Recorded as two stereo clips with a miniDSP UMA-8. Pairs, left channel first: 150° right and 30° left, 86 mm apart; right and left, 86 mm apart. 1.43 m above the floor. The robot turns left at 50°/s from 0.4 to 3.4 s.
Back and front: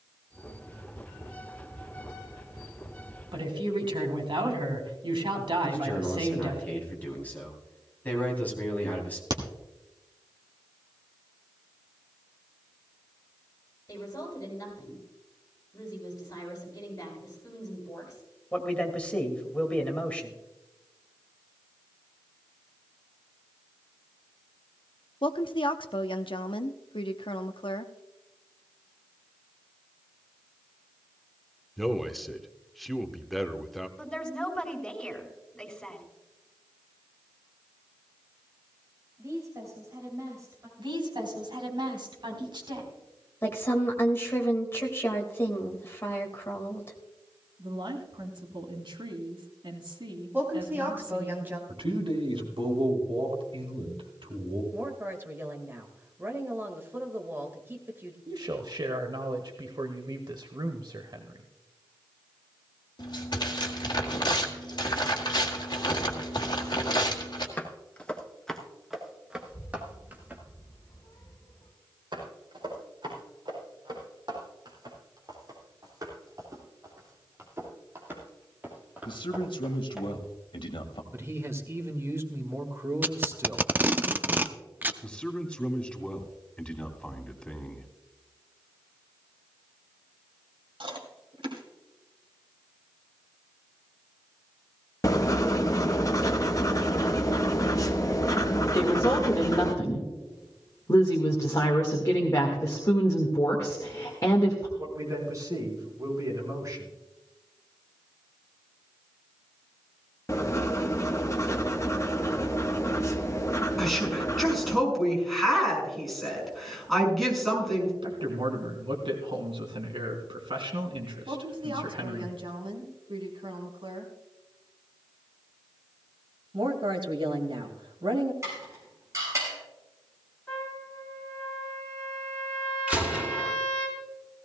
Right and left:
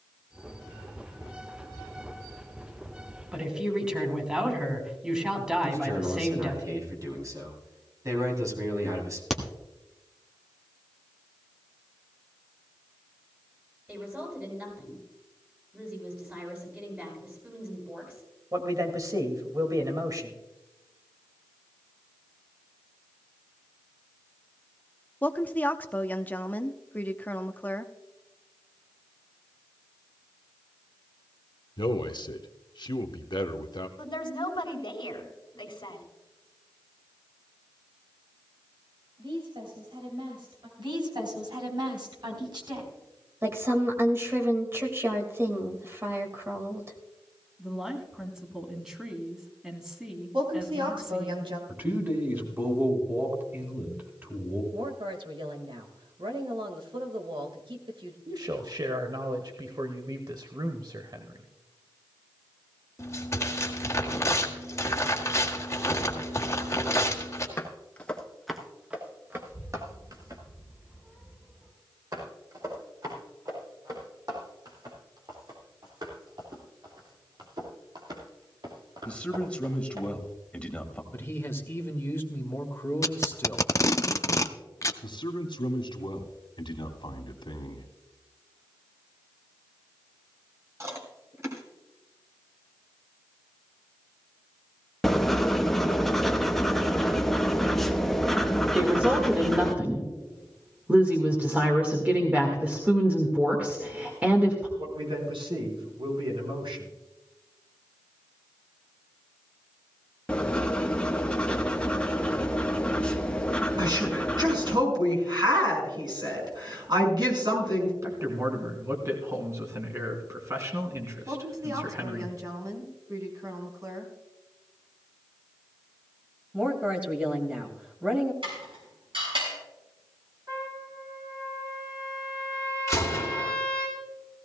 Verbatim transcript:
But if you return without her, you shall die These by the journalists same are not death. paid for doing so. They write this merely out of a... They resulted in nothing. Lizzie was desirous of getting back the spoons and forks. What we then perceive will be an emotion. Welcome to the Oxbow, young gentlemen, greeted Colonel McClure. No, I said. She will be better without... But there's nobody there, they said. These vessels had amassed on, These vessels had amassed on each deck. Like some unshriven churchyard thing, the friar crawled. The life principle in trees and sea... Welcome to the Oxbow, young gentlemen. For two days, Bobo walked inland to war. More guards were yelling now, running along the foot of the wall to keep the feud... You shall share our knowledge before you leave this room, Sir Henry. The servants rummaged well and did not find. But he has even used me more cruelly still. The servants rummaged well and did not find a thing. It resulted in nothing. Lizzie was desirous of getting back the spoons and forks, and if what we then perceive will be an emotion. I should just hope we had, he said. I'd give something. Doctor Mortimer looked at Holmes with an air of professional interest. Welcome to the Oxbow, young gentlemen, greeted Colonel McClure. More guards were yelling now, running...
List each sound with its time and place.
3.3 s a woman speaking: 10° left, 2.5 m
5.6 s a man speaking: 140° left, 3.5 m
9.3 s a crack: straight ahead, 1.5 m
13.9 s a woman speaking: 155° left, 7.5 m
18.5 s a man speaking: 135° left, 2 m
25.2 s a woman speaking: 160° right, 0.8 m
31.8 s a man speaking: 60° right, 0.9 m
34.0 s a woman speaking: 70° right, 2.5 m
39.2 s a woman speaking: 80° left, 3 m
40.8 s a woman speaking: 60° left, 4 m
43.4 s a woman speaking: 150° left, 1.9 m
47.6 s a woman speaking: 5° left, 2.5 m
50.3 s a woman speaking: 95° left, 3 m
51.7 s a man speaking: 25° left, 3.5 m
54.7 s a woman speaking: 95° left, 1.8 m
58.3 s a man speaking: 60° left, 1.0 m
63.0 s tearing paper: 140° right, 1.7 m
67.6 s footsteps: 105° right, 1.5 m; by 70.4 s 90° left, 2 m
69.4 s a child speaking: 160° left, 3.5 m
72.1 s footsteps: 50° left, 5 m; by 80.0 s 110° left, 2.5 m
79.0 s a man speaking: 170° right, 1.7 m
81.1 s a man speaking: 30° right, 1.7 m
83.0 s tape being pulled: 40° right, 0.5 m
85.0 s a man speaking: 70° right, 2.5 m
90.8 s chewing: 35° left, 2.5 m
95.0 s writing: 175° right, 0.8 m
98.8 s a woman speaking: 160° left, 1.7 m
104.8 s a man speaking: 80° left, 4.5 m
110.3 s writing: 160° right, 0.9 m
113.8 s a woman speaking: 120° left, 6 m
118.0 s a man speaking: 35° left, 3 m
121.3 s a woman speaking: 40° left, 3.5 m
126.5 s a woman speaking: 15° left, 2 m
128.4 s dishes clattering: 85° left, 6.5 m
130.5 s a trumpet: 135° left, 6 m
132.9 s a gunshot: 45° right, 2.5 m